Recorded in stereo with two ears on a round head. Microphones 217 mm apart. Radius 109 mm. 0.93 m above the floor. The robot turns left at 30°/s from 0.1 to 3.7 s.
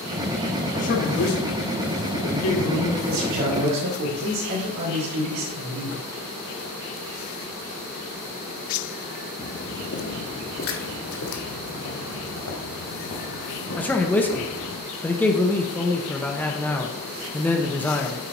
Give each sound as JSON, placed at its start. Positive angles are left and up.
{"t": 0.7, "sound": "a man speaking", "azimuth_deg": 145, "distance_m": 1.4}
{"t": 3.1, "sound": "a man speaking", "side_deg": -75, "distance_m": 2.5}
{"t": 9.4, "sound": "footsteps", "side_deg": 30, "distance_m": 1.1}
{"t": 13.8, "sound": "a man speaking", "side_deg": 5, "distance_m": 0.8}